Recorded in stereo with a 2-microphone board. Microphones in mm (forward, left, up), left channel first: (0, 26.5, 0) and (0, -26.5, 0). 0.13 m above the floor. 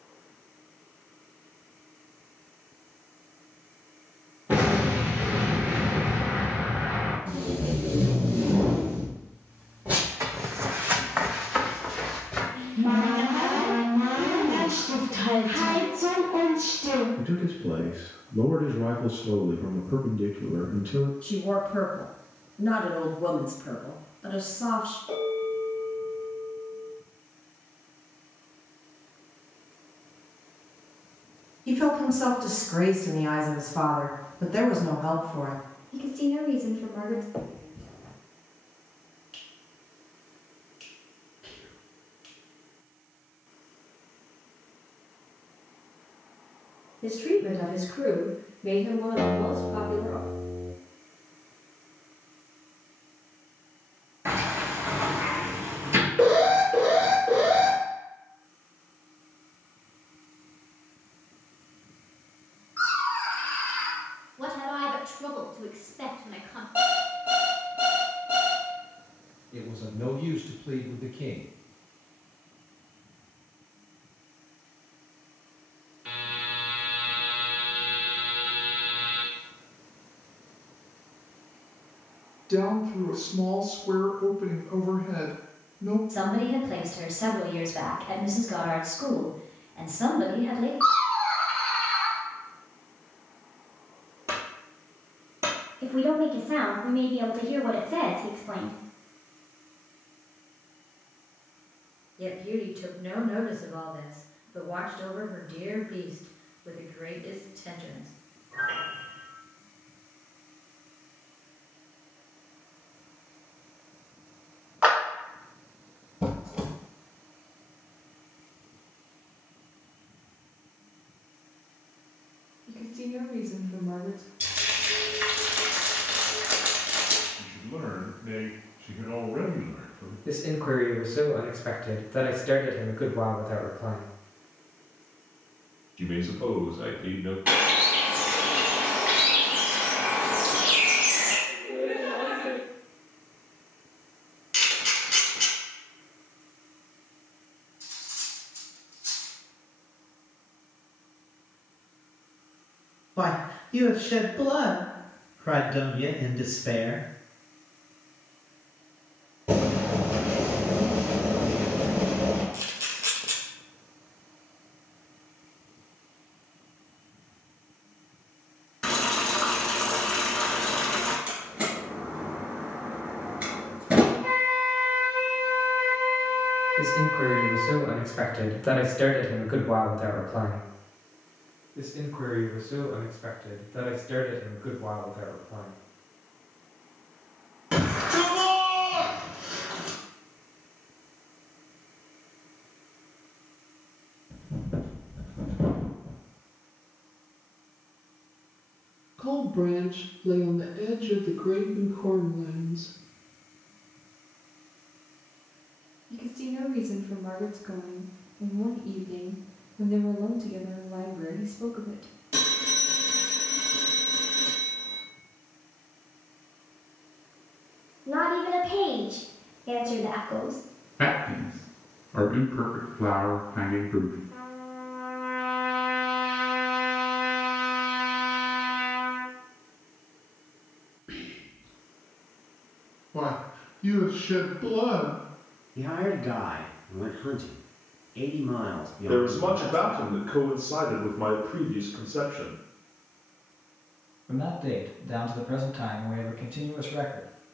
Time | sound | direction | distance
4.5 | an explosion | 35° right (ahead or behind) | 1.3 m
7.3 | tape being pulled | 25° right (ahead or behind) | 1.2 m
10.2 | footsteps | 85° right | 0.6 m
12.6 | a cupboard door | 70° right (ahead or behind) | 1.0 m
17.2 | a man speaking | 35° right (ahead or behind) | 1.4 m
21.2 | a woman speaking | 20° left (ahead or behind) | 1.7 m
25.1 | a bell | 15° right (ahead or behind) | 1.7 m
31.7 | a woman speaking | 5° left (ahead or behind) | 1.3 m
35.9 | a woman speaking | 5° left (ahead or behind) | 1.4 m
37.3 | a finger snap | centre (ahead or behind) | 1.4 m
41.4 | whispering | 5° right (ahead or behind) | 1.9 m
47.0 | a woman speaking | 20° left (ahead or behind) | 1.3 m
49.2 | a guitar | 45° right (ahead or behind) | 1.7 m
54.2 | a sliding door | 60° right (ahead or behind) | 0.8 m
56.2 | an alarm | 30° right (ahead or behind) | 1.4 m
62.8 | laughter | 30° left (ahead or behind) | 1.2 m
64.4 | a woman speaking | 15° right (ahead or behind) | 1.4 m
66.8 | an alarm clock | 35° right (ahead or behind) | 1.7 m
69.5 | a man speaking | 25° right (ahead or behind) | 1.4 m
76.0 | a buzzer | 20° right (ahead or behind) | 1.6 m
82.5 | a woman speaking | 5° left (ahead or behind) | 1.3 m
86.1 | a woman speaking | 15° right (ahead or behind) | 2.0 m
90.8 | laughter | 20° left (ahead or behind) | 1.1 m
94.3 | a clunk | 70° right (ahead or behind) | 1.2 m
95.8 | a woman speaking | 30° right (ahead or behind) | 1.5 m
102.2 | a woman speaking | 15° right (ahead or behind) | 1.8 m
108.5 | a piano | 15° right (ahead or behind) | 1.8 m
114.8 | a clap | 25° right (ahead or behind) | 1.4 m
116.2 | a squeak | 25° right (ahead or behind) | 0.9 m
122.7 | a woman speaking | 5° right (ahead or behind) | 1.6 m
124.4 | frying | 40° right (ahead or behind) | 0.6 m
127.4 | a man speaking | 50° right (ahead or behind) | 1.8 m
130.2 | a man speaking | 20° left (ahead or behind) | 1.2 m
136.0 | a man speaking | 15° right (ahead or behind) | 1.5 m
137.5 | a bird | 25° right (ahead or behind) | 1.9 m
141.5 | laughter | 30° right (ahead or behind) | 1.8 m
144.5 | a camera shutter | centre (ahead or behind) | 1.5 m
147.8 | cutlery clinking | 50° right (ahead or behind) | 1.5 m
153.2 | a man speaking | 20° left (ahead or behind) | 1.1 m
159.5 | boiling | 45° right (ahead or behind) | 1.9 m
162.5 | a camera shutter | 75° right (ahead or behind) | 0.6 m
168.8 | boiling | 15° left (ahead or behind) | 0.7 m
171.3 | a door slam | 30° right (ahead or behind) | 1.3 m
174.2 | a flute | 25° right (ahead or behind) | 0.9 m
176.8 | a man speaking | 10° left (ahead or behind) | 1.1 m
181.8 | a man speaking | 25° right (ahead or behind) | 1.8 m
187.7 | a shout | 20° right (ahead or behind) | 1.2 m
194.3 | breathing | 30° right (ahead or behind) | 1.2 m
199.2 | a woman speaking | 20° left (ahead or behind) | 1.6 m
206.1 | a woman speaking | 10° right (ahead or behind) | 1.5 m
212.3 | a phone ringing | 60° right (ahead or behind) | 1.3 m
218.1 | a woman speaking | 30° right (ahead or behind) | 1.2 m
221.0 | a man speaking | 20° left (ahead or behind) | 1.6 m
224.3 | a trumpet | centre (ahead or behind) | 1.5 m
231.1 | whispering | 25° right (ahead or behind) | 1.4 m
233.1 | a man speaking | 25° left (ahead or behind) | 1.2 m
235.8 | a man speaking | 20° left (ahead or behind) | 1.5 m
239.1 | a man speaking | 40° right (ahead or behind) | 1.7 m
244.3 | a man speaking | 30° right (ahead or behind) | 1.5 m